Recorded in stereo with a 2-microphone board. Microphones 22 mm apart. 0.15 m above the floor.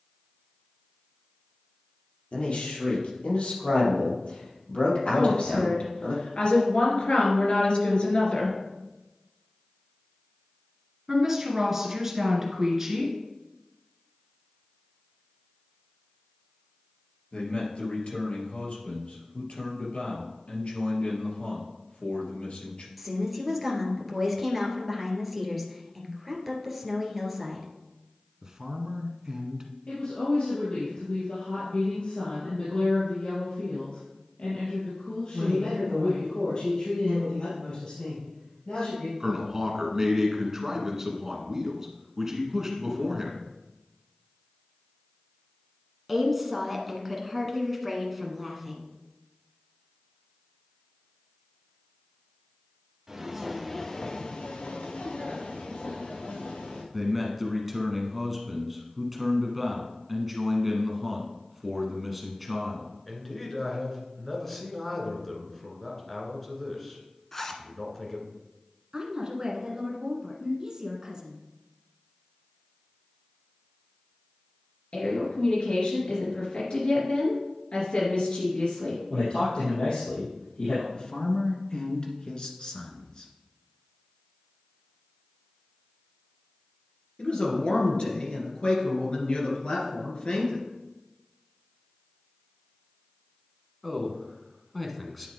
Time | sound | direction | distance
2.3 | a man speaking | 65° left (ahead or behind) | 3 m
5.1 | a woman speaking | 55° left (ahead or behind) | 2.5 m
11.1 | a woman speaking | 20° right (ahead or behind) | 2 m
17.3 | a man speaking | 65° left (ahead or behind) | 2.5 m
23.0 | a woman speaking | centre (ahead or behind) | 2 m
28.4 | a woman speaking | 30° right (ahead or behind) | 1.2 m
29.9 | a woman speaking | 65° left (ahead or behind) | 3.5 m
35.3 | a man speaking | 55° left (ahead or behind) | 4 m
39.2 | a man speaking | 25° right (ahead or behind) | 1.7 m
46.1 | a woman speaking | centre (ahead or behind) | 1.5 m
53.1 | footsteps | 15° right (ahead or behind) | 1.6 m
56.9 | a man speaking | 5° right (ahead or behind) | 1.1 m
63.1 | a man speaking | 10° left (ahead or behind) | 1.9 m
67.3 | a zipper | 15° left (ahead or behind) | 0.8 m
68.9 | a woman speaking | 30° right (ahead or behind) | 1.4 m
74.9 | a woman speaking | 55° left (ahead or behind) | 3 m
79.1 | a man speaking | 65° left (ahead or behind) | 3.5 m
80.9 | a woman speaking | 40° left (ahead or behind) | 1.5 m
87.2 | a man speaking | 50° left (ahead or behind) | 2.5 m
93.8 | a man speaking | 5° left (ahead or behind) | 1.2 m